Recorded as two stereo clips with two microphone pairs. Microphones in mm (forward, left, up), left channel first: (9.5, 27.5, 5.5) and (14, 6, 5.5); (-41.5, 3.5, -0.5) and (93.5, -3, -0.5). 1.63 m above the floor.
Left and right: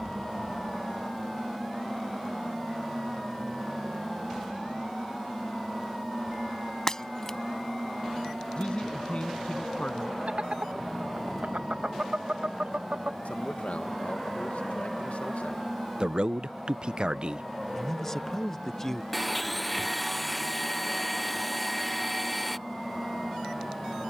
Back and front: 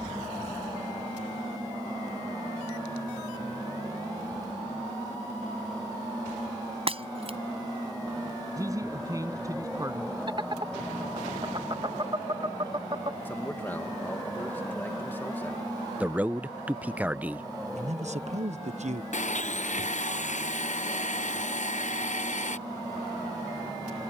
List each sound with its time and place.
6.9 s breaking glass: 35° left
8.6 s a man speaking: 60° left
10.3 s laughter: 55° right
13.2 s a man speaking: 100° left
16.0 s a man speaking: 75° right
17.8 s a man speaking: 30° left
19.1 s a blender: 175° right